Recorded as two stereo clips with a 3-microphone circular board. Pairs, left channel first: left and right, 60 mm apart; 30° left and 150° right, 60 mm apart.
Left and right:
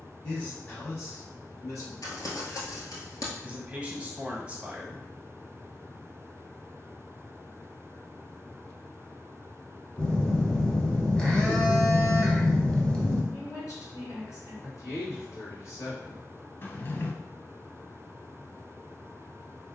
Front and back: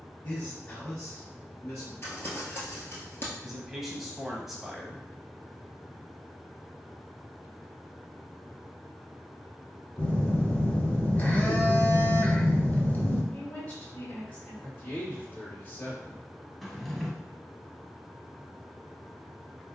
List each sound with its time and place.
0.2 s a man speaking: 40° left, 1.0 m; by 1.9 s 80° left, 1.7 m
2.0 s crumpling: 75° left, 1.3 m
3.4 s a man speaking: 75° right, 1.0 m
10.0 s a phone buzzing: 30° left, 0.7 m
13.3 s a woman speaking: 90° left, 1.9 m
14.6 s a man speaking: 85° left, 1.8 m
16.6 s a drawer: 120° left, 0.5 m